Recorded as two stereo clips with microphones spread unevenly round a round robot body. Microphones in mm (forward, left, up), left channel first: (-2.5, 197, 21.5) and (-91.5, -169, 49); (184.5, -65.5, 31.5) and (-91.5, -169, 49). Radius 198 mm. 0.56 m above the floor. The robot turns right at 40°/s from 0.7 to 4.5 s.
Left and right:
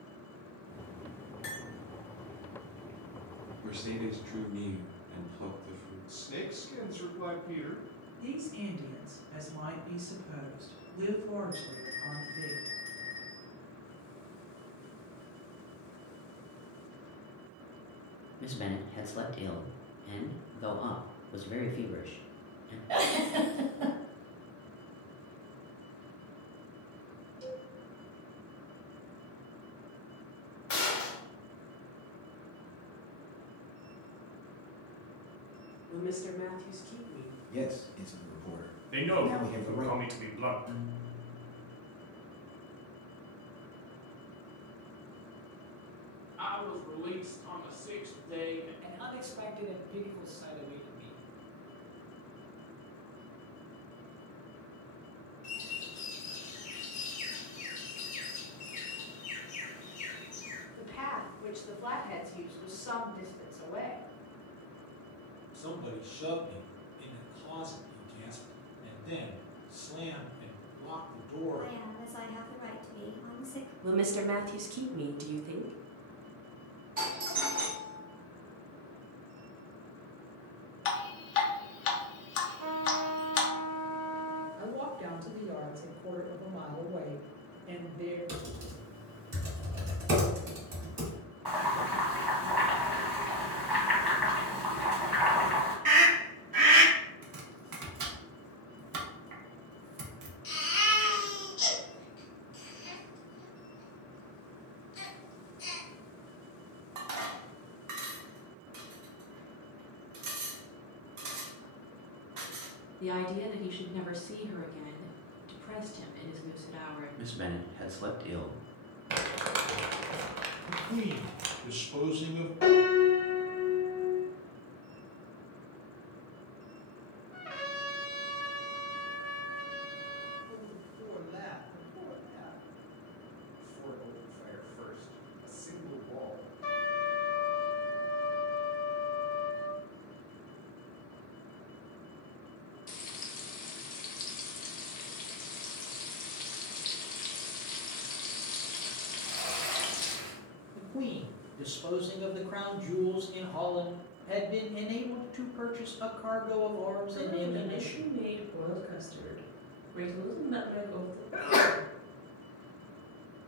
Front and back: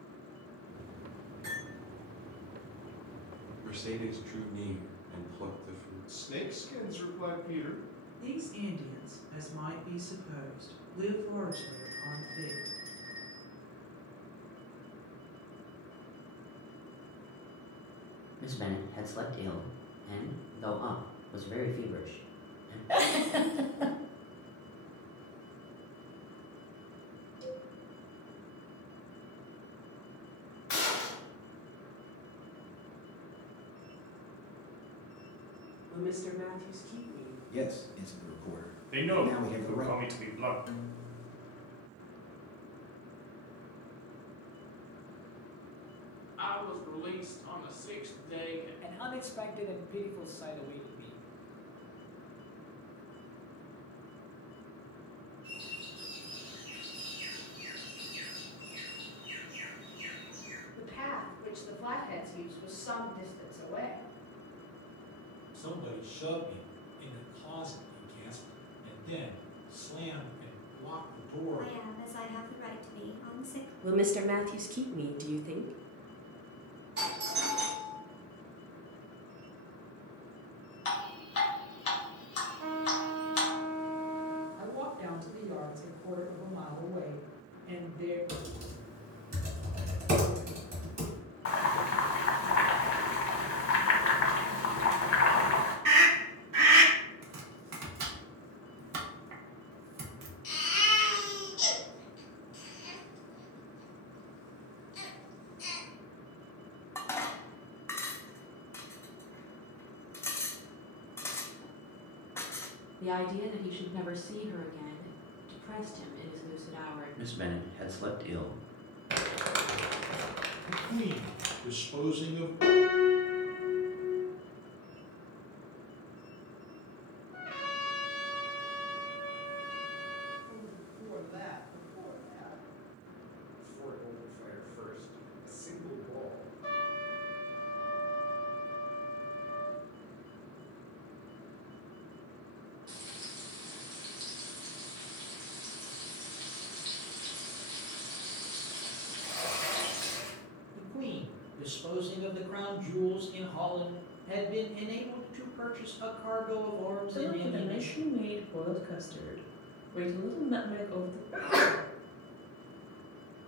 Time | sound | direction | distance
1.4 | cutlery clinking | 135° left | 1.3 m
3.6 | a man speaking | 165° right | 1.7 m
6.1 | a man speaking | 20° left | 1.1 m
8.2 | a woman speaking | 135° right | 1.5 m
11.5 | a bell | 115° right | 1.7 m
18.4 | a man speaking | 70° left | 0.6 m
22.9 | a giggle | 75° right | 1.1 m
27.4 | a cowbell | 110° right | 1.0 m
30.7 | a gunshot | 35° left | 2.0 m
35.9 | a woman speaking | 105° left | 1.0 m
37.5 | a man speaking | 25° left | 0.7 m
38.9 | a man speaking | 140° right | 0.9 m
40.7 | a guitar | 35° right | 0.6 m
46.4 | a woman speaking | 15° right | 1.4 m
48.8 | a man speaking | 60° right | 0.9 m
55.4 | a bird | 130° left | 0.5 m
60.8 | a woman speaking | 40° left | 1.8 m
65.5 | a man speaking | 55° left | 1.9 m
71.6 | a woman speaking | 5° left | 1.0 m
73.8 | a woman speaking | 110° right | 0.7 m
77.0 | a doorbell | 160° right | 1.1 m
80.8 | dripping | 65° left | 0.9 m
82.6 | a trumpet | 155° right | 0.8 m
84.6 | a woman speaking | 160° right | 1.4 m
88.3 | typing on a keyboard | 145° right | 1.8 m
91.5 | boiling | 15° right | 1.4 m
95.8 | a scream | 175° right | 1.2 m
97.2 | chopping | 140° right | 0.9 m
100.4 | a baby crying | 20° left | 1.9 m
107.0 | dishes clattering | 60° right | 0.7 m
113.0 | a woman speaking | 90° left | 0.9 m
117.2 | a man speaking | 135° right | 0.9 m
119.1 | crumpling | 115° right | 0.5 m
120.7 | a man speaking | 125° right | 1.3 m
122.6 | a piano | 10° left | 1.6 m
127.3 | a trumpet | 155° left | 0.9 m
130.5 | a man speaking | 170° right | 1.3 m
133.6 | a man speaking | 110° right | 1.5 m
136.6 | a trumpet | 85° left | 0.7 m
142.9 | frying | 130° left | 0.6 m
149.2 | a sliding door | 60° right | 1.1 m
150.8 | a man speaking | 175° left | 0.8 m
157.1 | a woman speaking | 40° right | 1.2 m
161.3 | a sneeze | 110° left | 0.7 m